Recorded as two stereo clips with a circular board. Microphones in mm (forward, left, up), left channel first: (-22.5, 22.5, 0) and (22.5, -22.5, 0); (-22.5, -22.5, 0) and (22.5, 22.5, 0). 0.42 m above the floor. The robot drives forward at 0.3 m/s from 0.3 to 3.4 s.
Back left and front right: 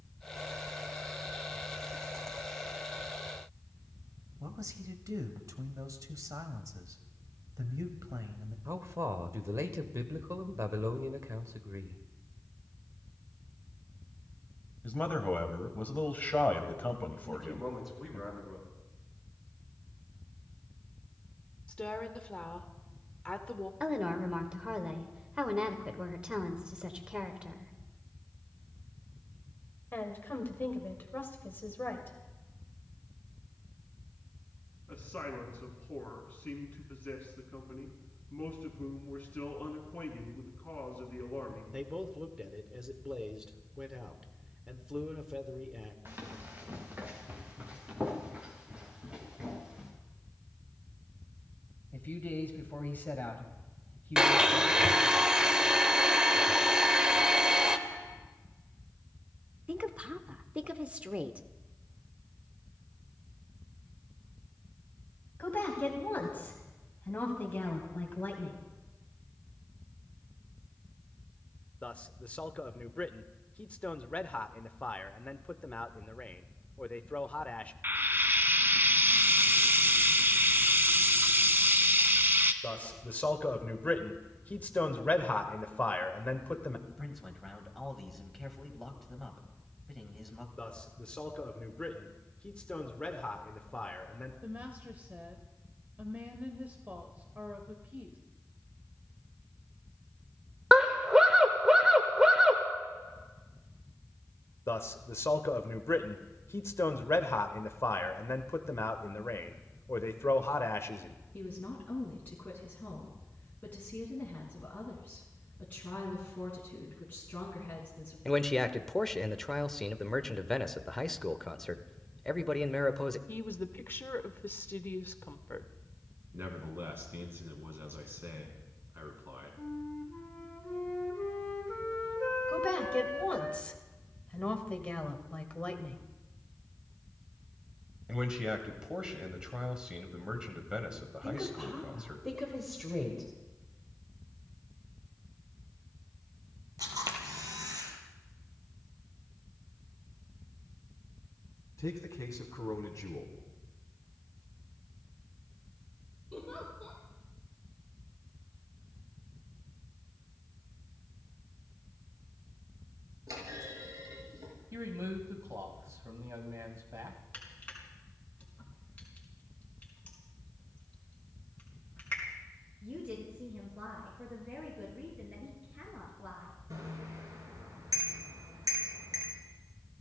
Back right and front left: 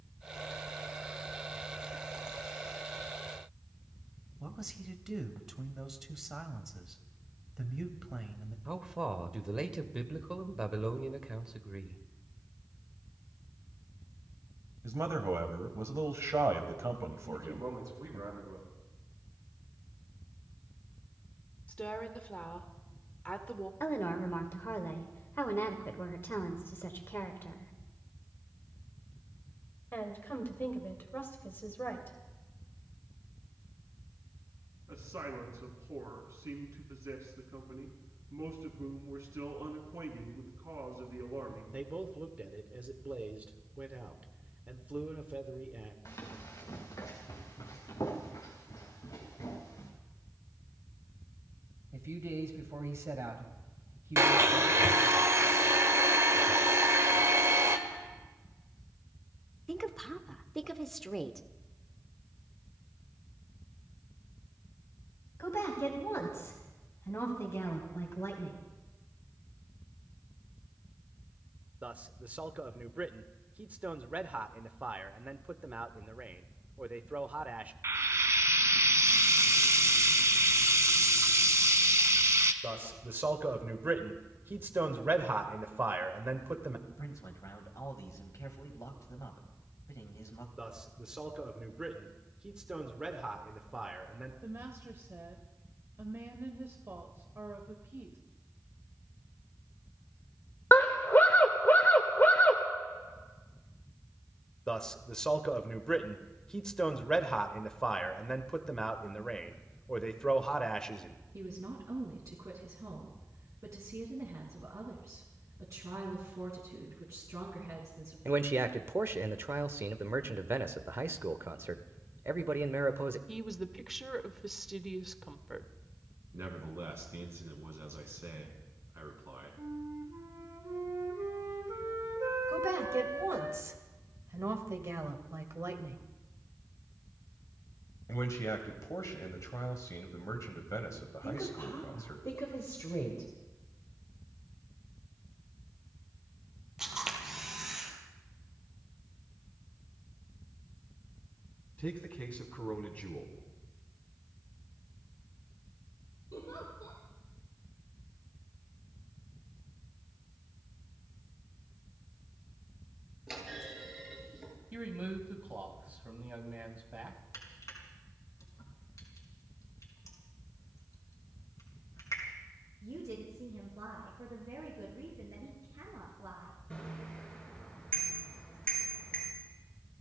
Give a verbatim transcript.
What was he to do between those two silences, the mute plain and the... How far do the later biblical and Babylonian accounts agree? His mother, however, was a little shy of the company for him. Moments, we were Stir in the flour, add the water. Eleanor remarked to Harley how inadequate were her talents to such a character. And come to think of it, Rusticus is right. A silence of horror seemed to possess the company, most of whom were still unacquainted with the cause of the alarming. They both looked at it as it blazed, went out, and flew in a feathery act. A few days before he set out, he Think of Papa. Think of his strait. Go back at once. And off they gallop like lightning. Thus, the Sulca of New Britain heat stones red hot in the fire and then put them out in the rain, or they throw hot ash. Thus, the Sulca of New Britain heat stones red hot in the fire and then put them... The prince went round all these and carefully locked them up, bidding his mother... Thus, the Sulca of New Britain heat stones red hot in the fire and then... The master said, a man and his faults are of a piece. Thus, the Sulca of New Britain heat stones red hot in the fire and then put them out in the rain, or they throw hot ashes in... He was not only to quit his home, but to see it in the hands of others, a trial of fortitude which stronger heads than... And when she acted Portia in the trial scene of The Merchant of Venice at the high school concert, everybody in Mariposa... He was the picture of fastidious comfort. Nevertheless, the incident was as I say, I replied. Go back at once. And off they gallop like lightning. And when she acted Portia in the trial scene of The Merchant of Venice at the Think high school Papa. concert... Think of his strait. Take the case of Corona Jewel. He removed the cloths from the young man's back. You didn't see him fly for the very good reason that he cannot fly.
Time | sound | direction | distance
4.4 | a man speaking | 35° right | 1.7 m
8.7 | a man speaking | 30° right | 1.2 m
14.8 | a man speaking | 75° left | 1.8 m
17.2 | a man speaking | 40° left | 5 m
21.7 | a woman speaking | 175° right | 1.3 m
23.8 | a woman speaking | 110° right | 1.7 m
29.9 | a woman speaking | straight behind | 2 m
34.9 | a man speaking | 75° left | 5 m
41.7 | a man speaking | 20° left | 1.5 m
46.0 | running footsteps | 95° right | 3.5 m
51.9 | a man speaking | 80° left | 2.5 m
54.2 | a blender | 30° left | 1.0 m
59.7 | a woman speaking | 60° right | 0.7 m
65.4 | a woman speaking | 170° right | 3 m
71.8 | a man speaking | 90° left | 0.8 m
77.8 | frying | 10° left | 0.9 m
82.6 | a man speaking | 80° left | 1.7 m
86.9 | a man speaking | 135° right | 3 m
90.6 | a man speaking | 100° left | 1.4 m
94.4 | a woman speaking | 10° left | 1.5 m
100.7 | a scream | 115° right | 1.1 m
104.7 | a man speaking | 150° left | 1.2 m
111.3 | a woman speaking | 75° left | 4 m
118.2 | a man speaking | 55° left | 0.9 m
123.3 | a woman speaking | 130° left | 0.9 m
126.3 | a man speaking | 5° left | 3.5 m
129.6 | a flute | 65° left | 6 m
132.5 | a woman speaking | 70° left | 1.8 m
138.1 | a man speaking | 120° right | 2 m
141.2 | a woman speaking | 135° right | 2.0 m
146.8 | a camera shutter | 35° right | 3 m
151.8 | a man speaking | 160° left | 2.5 m
156.3 | a giggle | 145° right | 6 m
163.3 | a clunk | 35° right | 7 m
164.7 | a man speaking | 15° right | 3 m
167.3 | crushing | 155° right | 4.5 m
172.8 | a woman speaking | 25° left | 5.5 m
176.7 | a bicycle bell | 60° right | 5.5 m